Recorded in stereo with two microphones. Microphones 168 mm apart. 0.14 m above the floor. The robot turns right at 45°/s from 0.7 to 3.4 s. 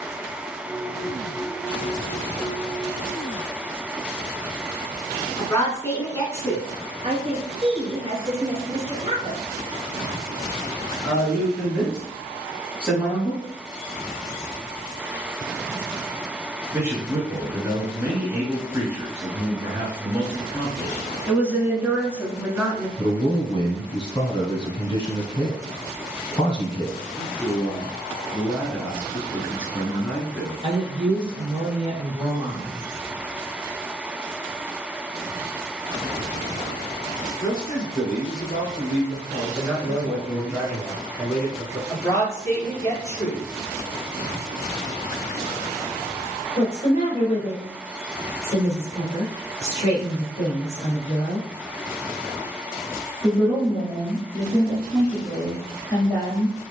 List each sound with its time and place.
5.4 s a woman speaking: 15° left (ahead or behind), 1.1 m
7.0 s a woman speaking: 35° right (ahead or behind), 1.9 m
11.0 s a man speaking: 5° left (ahead or behind), 2.5 m
16.7 s a man speaking: 15° right (ahead or behind), 1.6 m
21.3 s a woman speaking: 10° right (ahead or behind), 1.4 m
23.0 s a man speaking: 25° left (ahead or behind), 1.6 m
27.2 s a man speaking: 10° left (ahead or behind), 1.2 m
30.6 s a woman speaking: 30° right (ahead or behind), 1.8 m
37.4 s a man speaking: 25° left (ahead or behind), 2.0 m
39.5 s a man speaking: centre (ahead or behind), 1.8 m
41.9 s a woman speaking: 20° left (ahead or behind), 3 m
46.6 s a woman speaking: 40° left (ahead or behind), 1.8 m
53.2 s a woman speaking: 10° left (ahead or behind), 1.6 m